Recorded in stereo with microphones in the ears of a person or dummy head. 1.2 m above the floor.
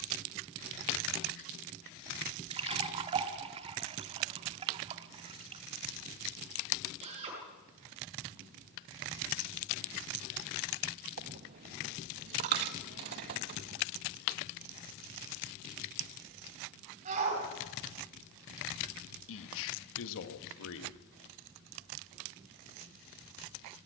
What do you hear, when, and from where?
2.5 s a splash: 30° right (ahead or behind), 1.2 m
7.0 s a drill: 35° right (ahead or behind), 6.5 m
11.2 s a dropped coin: 30° right (ahead or behind), 0.5 m
17.1 s a shout: 40° right (ahead or behind), 8.5 m
19.3 s a man speaking: 75° left (ahead or behind), 1.5 m